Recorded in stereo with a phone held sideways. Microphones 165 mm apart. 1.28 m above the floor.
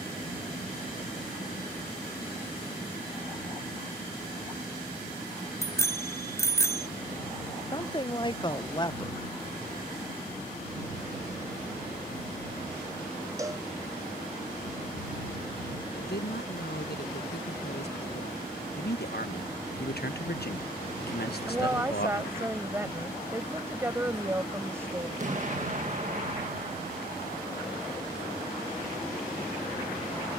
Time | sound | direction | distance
5.6 | a bicycle bell | 15° left (ahead or behind) | ?
7.7 | a woman speaking | 30° left (ahead or behind) | ?
13.4 | a cowbell | 20° right (ahead or behind) | ?
15.9 | a woman speaking | 85° left | ?
18.8 | a man speaking | 75° left (ahead or behind) | ?
21.4 | a woman speaking | 15° right (ahead or behind) | ?
25.2 | an explosion | 50° right (ahead or behind) | ?